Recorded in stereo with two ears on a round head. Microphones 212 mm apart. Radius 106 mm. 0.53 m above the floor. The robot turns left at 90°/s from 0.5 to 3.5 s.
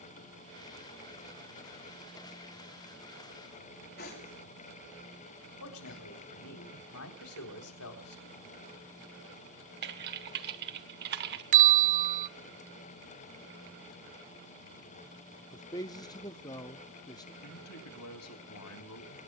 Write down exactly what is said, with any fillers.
Fortunately for me, my pursuers felt the phases to the foe is. Can you take a glass of wine, Logan?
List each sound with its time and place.
4.0 s cutlery clinking: 45° left (ahead or behind), 6 m
5.6 s a man speaking: 70° left (ahead or behind), 4 m
9.8 s typing on a keyboard: 45° right (ahead or behind), 1.7 m
11.5 s a bell: 30° right (ahead or behind), 0.6 m
15.5 s a man speaking: 15° left (ahead or behind), 0.6 m
17.4 s a man speaking: 75° left (ahead or behind), 3.5 m